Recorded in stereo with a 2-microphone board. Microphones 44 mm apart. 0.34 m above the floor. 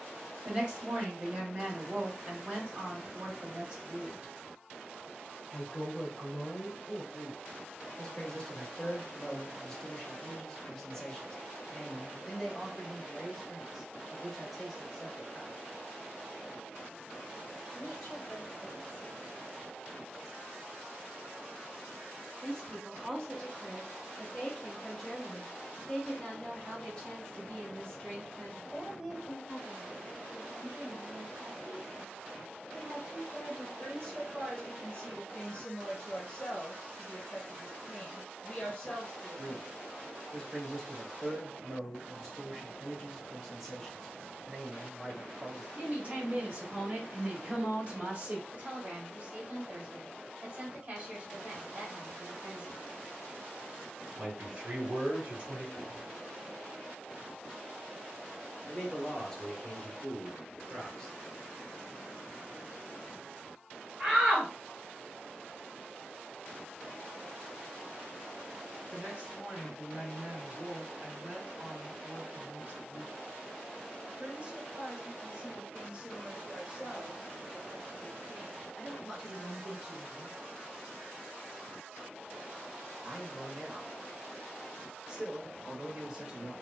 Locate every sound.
0.5 s a woman speaking: 30° right (ahead or behind), 1.1 m
5.5 s a woman speaking: 10° left (ahead or behind), 1.2 m
7.1 s a man speaking: 10° left (ahead or behind), 0.9 m
12.2 s a man speaking: centre (ahead or behind), 0.9 m
17.7 s a woman speaking: centre (ahead or behind), 1.8 m
22.4 s a woman speaking: 15° left (ahead or behind), 1.8 m
28.6 s a woman speaking: 20° right (ahead or behind), 1.0 m
33.8 s a woman speaking: 25° left (ahead or behind), 1.3 m
39.4 s a man speaking: 10° right (ahead or behind), 1.4 m
45.8 s a woman speaking: 40° right (ahead or behind), 1.2 m
48.5 s a woman speaking: 30° right (ahead or behind), 1.7 m
54.1 s a man speaking: 25° right (ahead or behind), 1.8 m
55.8 s a squeak: 5° left (ahead or behind), 1.2 m
58.7 s a man speaking: 10° left (ahead or behind), 0.8 m
64.0 s a shout: 15° right (ahead or behind), 0.9 m
68.9 s a woman speaking: 35° right (ahead or behind), 1.8 m
74.2 s a woman speaking: 30° right (ahead or behind), 0.9 m
78.8 s a woman speaking: 10° right (ahead or behind), 1.8 m
83.0 s a man speaking: 20° right (ahead or behind), 0.9 m